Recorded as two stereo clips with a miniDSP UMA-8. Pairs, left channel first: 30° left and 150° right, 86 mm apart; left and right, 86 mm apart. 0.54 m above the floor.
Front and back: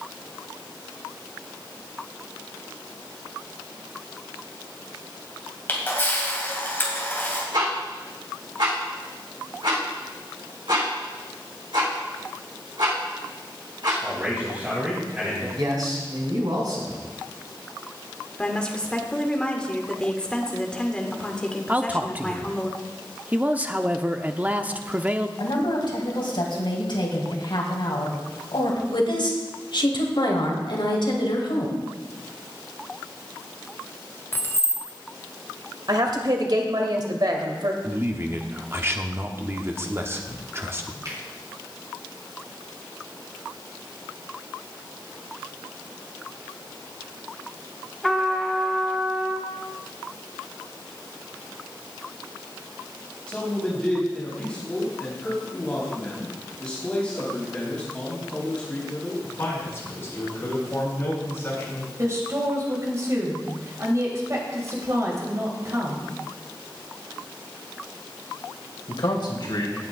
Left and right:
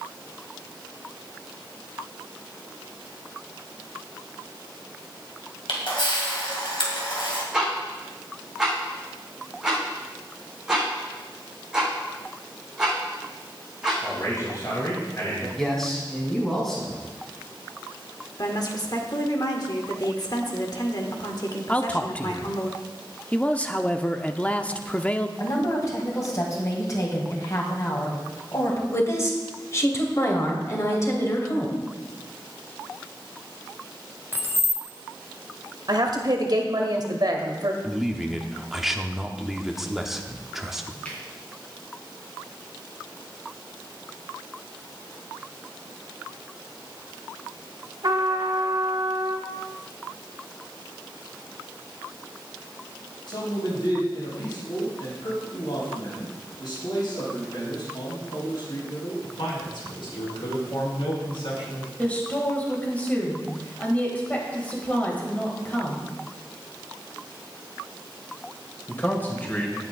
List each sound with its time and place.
5.7 s a camera shutter: 95° left, 3 m
7.5 s ticking: 170° right, 6 m
14.0 s a man speaking: 140° left, 3.5 m
15.6 s a man speaking: 175° left, 4 m
18.4 s a woman speaking: 105° left, 1.7 m
21.7 s a man speaking: 155° left, 0.7 m
25.4 s a woman speaking: 45° left, 3.5 m
28.9 s a woman speaking: 35° left, 2.5 m
34.3 s keys jangling: 30° right, 1.1 m
35.9 s a woman speaking: 120° right, 1.9 m
37.8 s a man speaking: 170° right, 1.1 m
41.0 s a finger snap: 165° left, 5 m
48.0 s a trumpet: 60° right, 2.5 m
53.3 s a man speaking: 110° left, 4.5 m
59.2 s a man speaking: 90° left, 6 m
62.0 s a woman speaking: 160° left, 3.5 m
68.9 s a man speaking: 25° left, 2.5 m